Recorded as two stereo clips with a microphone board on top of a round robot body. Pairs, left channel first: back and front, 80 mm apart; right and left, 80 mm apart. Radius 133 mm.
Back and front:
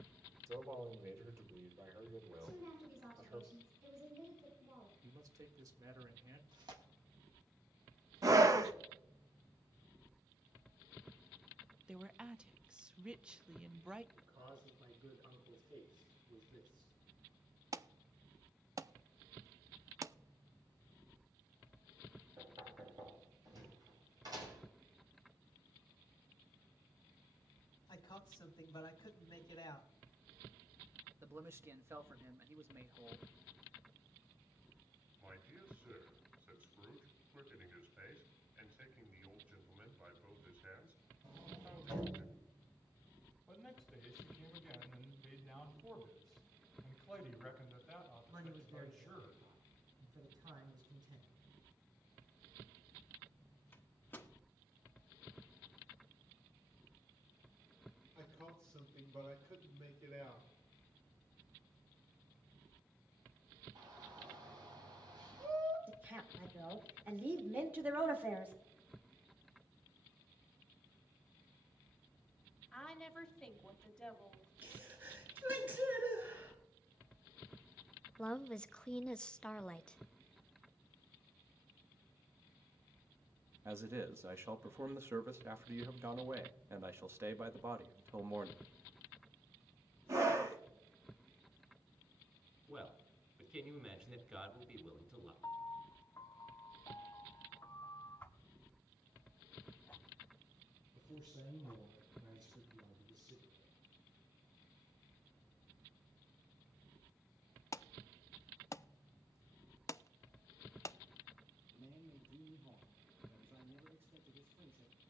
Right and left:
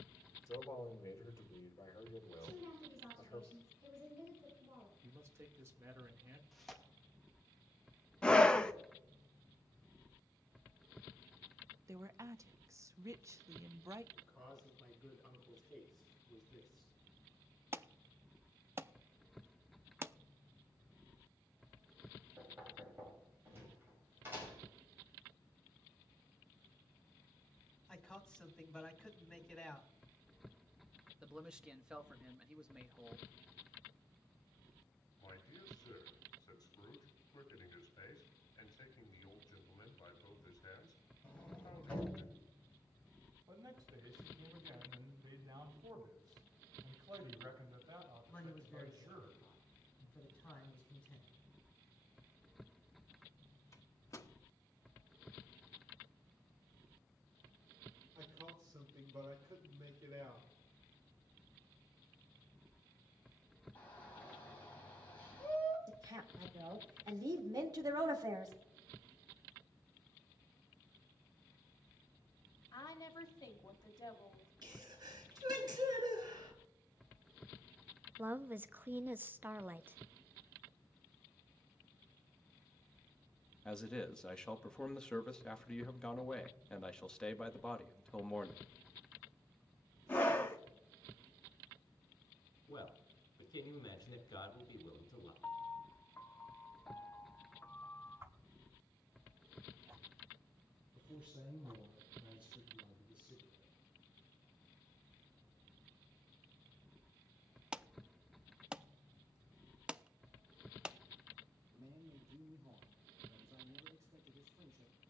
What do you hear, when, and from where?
0.5 s a man speaking: 50° right, 3 m
2.4 s a woman speaking: 40° left, 7 m
5.0 s a man speaking: 40° left, 1.7 m
6.5 s tearing paper: 5° right, 1.6 m
8.2 s a scream: 15° right, 1.1 m
11.9 s a woman speaking: 70° left, 0.7 m
14.2 s a man speaking: 5° right, 6 m
17.7 s an alarm: 40° left, 0.5 m
22.4 s knocking: 30° left, 6 m
27.9 s a man speaking: 175° right, 1.8 m
31.2 s a man speaking: 20° left, 1.0 m
35.2 s a man speaking: 70° right, 3.5 m
41.2 s a sliding door: 15° right, 7 m
43.5 s a man speaking: 85° left, 3 m
48.3 s a man speaking: 20° right, 4 m
53.7 s a microwave: 125° right, 1.3 m
58.1 s a man speaking: 45° left, 3 m
63.8 s a shout: 25° right, 5 m
65.9 s a woman speaking: 65° left, 2 m
72.7 s a woman speaking: 100° right, 1.9 m
74.6 s a sneeze: 65° left, 5.5 m
78.2 s a woman speaking: 115° left, 0.6 m
83.7 s a man speaking: 20° right, 1.1 m
90.1 s a scream: 30° right, 1.5 m
92.7 s a man speaking: 75° right, 3.5 m
95.4 s a piano: 145° right, 0.7 m
98.2 s a whoosh: 120° left, 1.4 m
100.9 s a man speaking: 15° left, 5.5 m
107.7 s an alarm: 160° left, 0.5 m
111.7 s a man speaking: 50° left, 2 m